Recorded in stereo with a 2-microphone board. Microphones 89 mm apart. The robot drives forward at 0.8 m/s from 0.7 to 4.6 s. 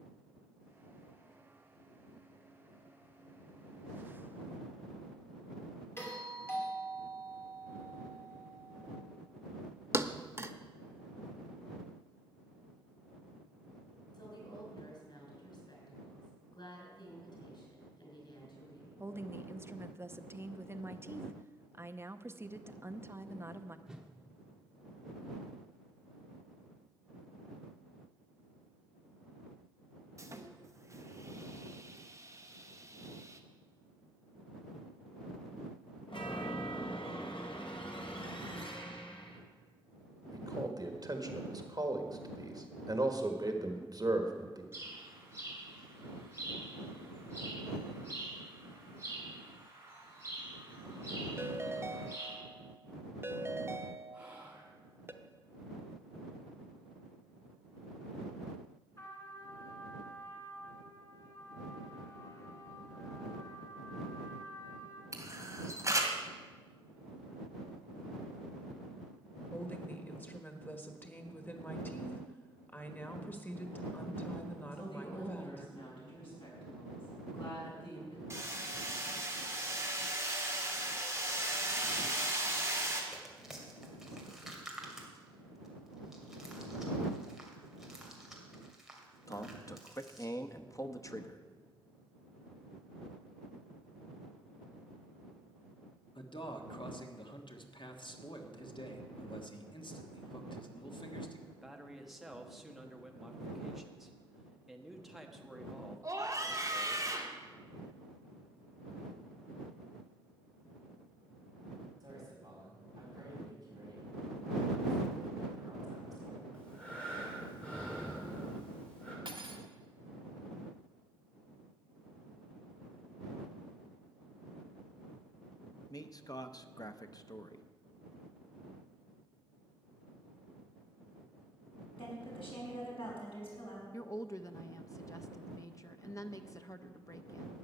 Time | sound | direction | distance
6.0 | a doorbell | 30° left (ahead or behind) | 3 m
9.9 | a thud | 30° right (ahead or behind) | 0.6 m
14.1 | a woman speaking | 60° left (ahead or behind) | 5 m
19.0 | a woman speaking | 30° right (ahead or behind) | 0.6 m
23.9 | a whoosh | 5° right (ahead or behind) | 1.0 m
30.2 | sawing | 35° right (ahead or behind) | 0.9 m
36.1 | a chime | 85° left | 1.8 m
40.3 | a man speaking | 50° right (ahead or behind) | 1.5 m
44.7 | a bird | 25° right (ahead or behind) | 6 m
51.4 | a ringtone | 30° right (ahead or behind) | 0.8 m
54.1 | whispering | 10° right (ahead or behind) | 7.5 m
59.0 | a trumpet | 35° left (ahead or behind) | 2 m
65.1 | a camera shutter | 35° right (ahead or behind) | 1.8 m
69.5 | a woman speaking | 20° left (ahead or behind) | 1.4 m
74.7 | a woman speaking | 85° left | 6 m
78.3 | hammering | 30° right (ahead or behind) | 2.5 m
83.1 | tearing paper | 5° right (ahead or behind) | 2 m
89.3 | a man speaking | 40° left (ahead or behind) | 0.7 m
96.2 | a man speaking | 65° left (ahead or behind) | 1.4 m
101.5 | a man speaking | centre (ahead or behind) | 1.4 m
106.0 | a scream | 40° right (ahead or behind) | 2 m
112.0 | a man speaking | 45° right (ahead or behind) | 5 m
116.5 | breathing | 10° left (ahead or behind) | 3.5 m
119.2 | cutlery clinking | 80° right | 1.6 m
125.9 | a man speaking | 45° left (ahead or behind) | 0.7 m
132.0 | a woman speaking | 85° left | 5 m
133.9 | a woman speaking | 40° left (ahead or behind) | 0.5 m